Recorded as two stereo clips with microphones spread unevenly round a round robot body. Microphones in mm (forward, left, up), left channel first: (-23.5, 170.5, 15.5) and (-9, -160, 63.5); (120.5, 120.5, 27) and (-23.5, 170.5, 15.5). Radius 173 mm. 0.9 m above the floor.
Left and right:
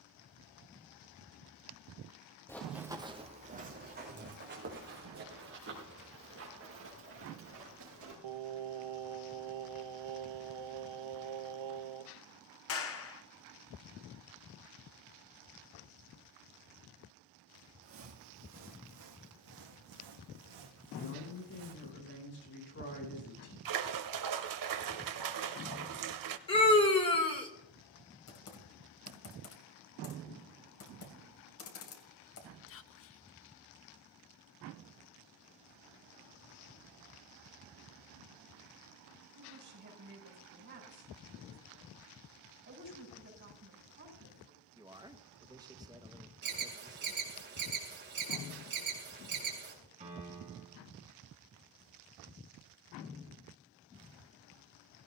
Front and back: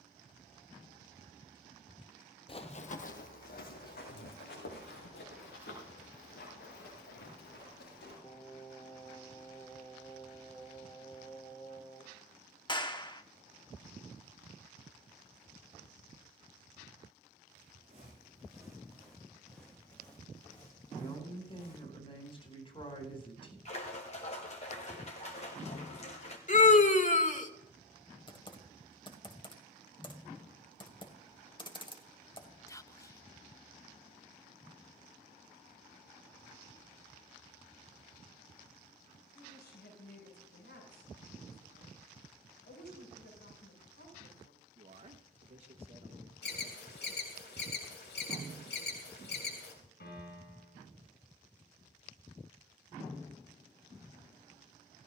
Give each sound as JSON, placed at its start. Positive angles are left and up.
{"t": 2.5, "sound": "running footsteps", "azimuth_deg": 5, "distance_m": 1.1}
{"t": 8.2, "sound": "singing", "azimuth_deg": -100, "distance_m": 0.7}
{"t": 12.7, "sound": "a clap", "azimuth_deg": 45, "distance_m": 1.8}
{"t": 17.8, "sound": "footsteps", "azimuth_deg": -130, "distance_m": 1.8}
{"t": 20.9, "sound": "a woman speaking", "azimuth_deg": 35, "distance_m": 10.0}
{"t": 23.6, "sound": "a splash", "azimuth_deg": -75, "distance_m": 1.1}
{"t": 26.5, "sound": "a scream", "azimuth_deg": 20, "distance_m": 3.0}
{"t": 28.3, "sound": "typing on a keyboard", "azimuth_deg": 40, "distance_m": 2.5}
{"t": 32.7, "sound": "whispering", "azimuth_deg": 55, "distance_m": 0.8}
{"t": 39.3, "sound": "a woman speaking", "azimuth_deg": -25, "distance_m": 8.0}
{"t": 44.8, "sound": "a man speaking", "azimuth_deg": -170, "distance_m": 1.3}
{"t": 46.4, "sound": "an alarm", "azimuth_deg": -25, "distance_m": 3.5}
{"t": 50.0, "sound": "a piano", "azimuth_deg": -15, "distance_m": 8.5}